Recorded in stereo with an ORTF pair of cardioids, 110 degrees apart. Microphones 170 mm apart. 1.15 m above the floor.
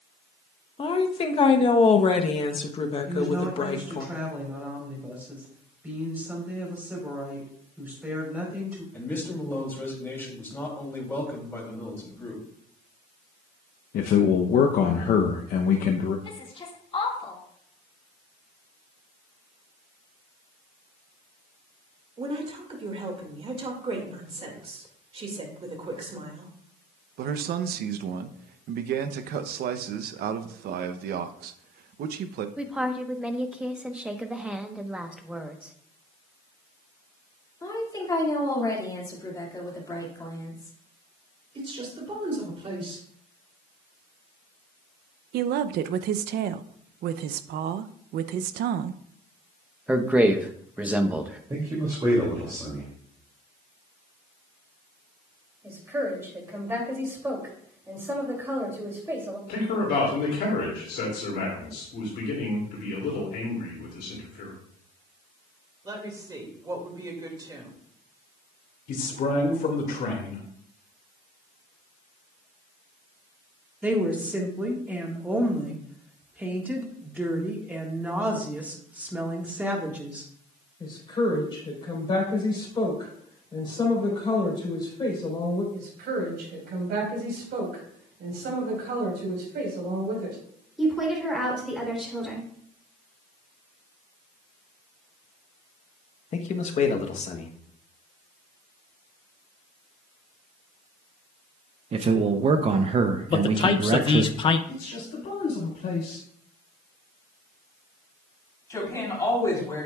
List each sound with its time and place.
0.8 s a woman speaking: 30° left, 1.0 m
3.1 s a woman speaking: 10° right, 4 m
8.9 s a man speaking: 15° left, 3 m
13.9 s a man speaking: 55° left, 0.8 m
16.2 s a woman speaking: 30° left, 1.9 m
22.2 s a woman speaking: 35° right, 2 m
27.2 s a man speaking: 60° right, 0.7 m
32.6 s a woman speaking: 5° right, 1.0 m
37.6 s a woman speaking: 20° left, 2 m
41.5 s a man speaking: 30° right, 3 m
45.3 s a woman speaking: 65° right, 0.6 m
49.9 s a man speaking: 5° right, 0.9 m
51.5 s a man speaking: 20° right, 2.5 m
55.6 s a woman speaking: 15° right, 2.5 m
59.5 s a man speaking: 65° left, 2.5 m
65.8 s a woman speaking: 20° right, 2 m
68.9 s a man speaking: 55° left, 2 m
73.8 s a woman speaking: 10° right, 1.6 m
80.8 s a woman speaking: 30° left, 4 m
85.7 s a woman speaking: 65° right, 4.5 m
90.8 s a woman speaking: 5° right, 3.5 m
96.3 s a man speaking: 40° left, 1.1 m
101.9 s a man speaking: 35° right, 0.7 m
103.3 s a man speaking: 30° left, 0.6 m
104.7 s a man speaking: 60° left, 4 m
108.7 s a woman speaking: 20° left, 3.5 m